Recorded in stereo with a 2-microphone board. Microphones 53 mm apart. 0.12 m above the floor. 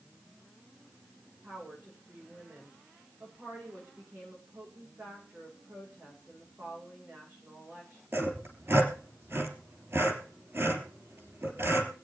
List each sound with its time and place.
1.4 s a woman speaking: 25° right (ahead or behind), 8 m
8.1 s sawing: 45° right (ahead or behind), 2.5 m